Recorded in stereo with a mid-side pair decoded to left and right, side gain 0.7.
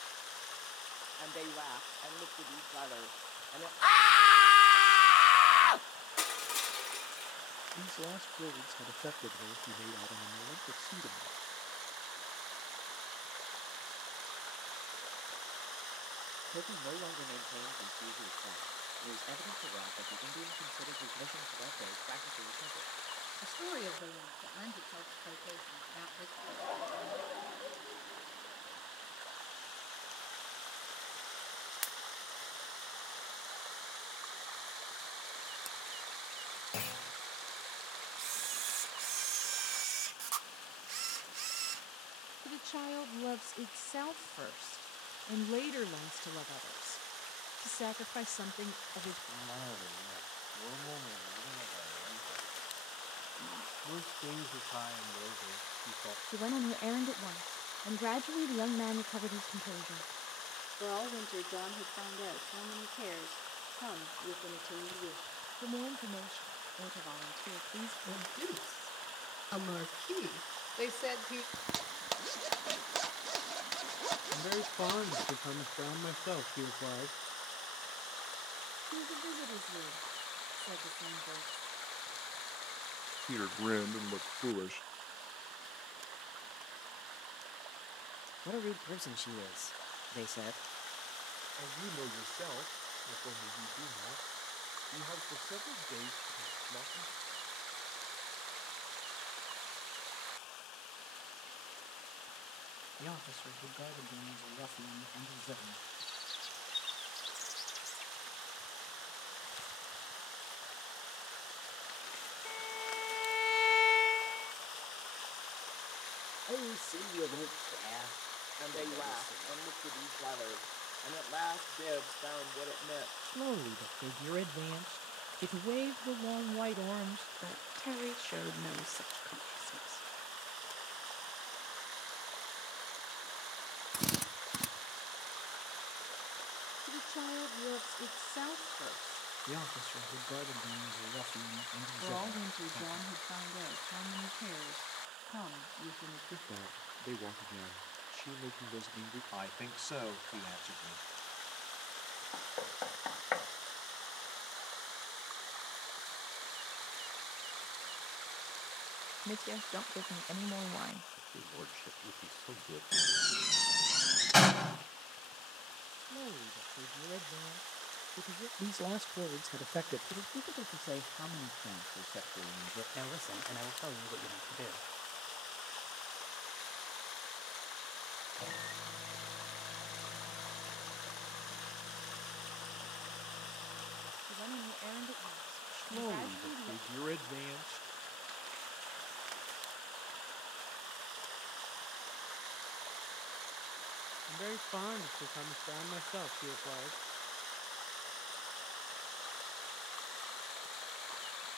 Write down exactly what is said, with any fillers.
And they laugh and look at each other. And then, ah! These last words had affected her as she made out on an Olympic seating bar. Toby no longer maintained his usual style. It was evident to Rod that the Indian considered his mission to that day practically accomplished. The story of the link that lends itself to quotation about this But a child loves itself first, and later learns to love others, to sacrifice something of its own. Most days were high and rosy, she thought. She went on her errand at once, and gradually the young man recovered his composure. For all winter, John had found out how many cares come with an attained wish. For more information, or to volunteer, please induce a marquis. They said he... I'm very fond of Thomas Brown myself, he replied. He's a visitor's room, said the same voice. Peter grinned and looked foolish. What a rude person she is, they said. As you know yourself, if only you do know, we have for several days been flocking. The officer who guarded them was a ruffian and a villain. Oh, see, you don't care. And they laughed and looked at each other, and at last Bibbs found what it meant. Slowly the figure advanced. It waved the long white arms, but Terry showed no such consciousness. The child loves itself first. The officer who guarded them was a ruffian and a For all winter, John had found out how many cares come within a With that, they walked again. She making those angry... I think so, he answered me. Monsieur, don't give me any more wine. Your lordship would be so good. Slowly, the figure advanced. These last words had affected. It is difficult to say how many things were set for you. But now listen, and I will tell you what you have to do. She went on her errand at once. Slowly, the figure advanced. I'm very fond of Sir Thomas Brown myself, he replied.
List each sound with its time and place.
1.2 s a woman speaking: 10° right, 1.1 m
3.8 s a scream: 60° left, 0.7 m
6.2 s crushing: 40° left, 1.5 m
7.8 s a man speaking: 10° right, 0.9 m
16.5 s a man speaking: 65° right, 0.9 m
23.4 s a woman speaking: 10° left, 2.5 m
26.4 s laughter: 45° left, 1.3 m
31.8 s a pop: 10° right, 0.6 m
36.7 s a clunk: 55° left, 0.9 m
38.2 s a camera shutter: 60° right, 0.8 m
42.5 s a woman speaking: 70° left, 0.6 m
49.3 s a cough: 5° left, 1.8 m
53.8 s a man speaking: 45° left, 1.3 m
56.2 s a woman speaking: 40° left, 0.6 m
60.8 s a woman speaking: 30° left, 1.8 m
65.6 s a woman speaking: 15° right, 1.0 m
68.0 s a woman speaking: 10° left, 2.5 m
71.5 s a zipper: 40° right, 1.0 m
74.3 s a man speaking: 60° left, 0.9 m
78.9 s a woman speaking: 60° right, 0.9 m
83.3 s a man speaking: 5° left, 0.5 m
88.5 s a man speaking: 45° left, 0.7 m
91.6 s a man speaking: 30° right, 1.2 m
103.0 s a man speaking: 60° left, 2 m
106.0 s a bird: 15° left, 2 m
112.5 s a violin: 30° left, 0.8 m
116.5 s a man speaking: 30° left, 1.6 m
118.6 s a woman speaking: 20° left, 1.9 m
123.2 s a man speaking: 60° right, 0.5 m
127.4 s a woman speaking: 5° right, 1.4 m
133.9 s a drill: 15° right, 1.0 m
136.9 s a woman speaking: 70° left, 1.7 m
139.5 s a man speaking: 30° left, 1.3 m
142.0 s a woman speaking: 15° left, 2.5 m
146.3 s a man speaking: 20° right, 1.1 m
149.3 s a man speaking: straight ahead, 1.7 m
152.3 s knocking: 45° left, 1.5 m
159.2 s a woman speaking: 5° left, 0.5 m
161.2 s a man speaking: 35° left, 1.0 m
162.9 s a door slam: straight ahead, 1.8 m
165.9 s a man speaking: 40° right, 0.6 m
168.6 s a man speaking: 20° right, 0.8 m
170.1 s a man speaking: 30° left, 1.0 m
172.9 s a man speaking: 10° right, 1.4 m
178.3 s a microwave: 45° left, 1.2 m
184.2 s a woman speaking: 65° right, 0.9 m
185.7 s a man speaking: 5° right, 1.1 m
194.3 s a man speaking: 5° right, 0.6 m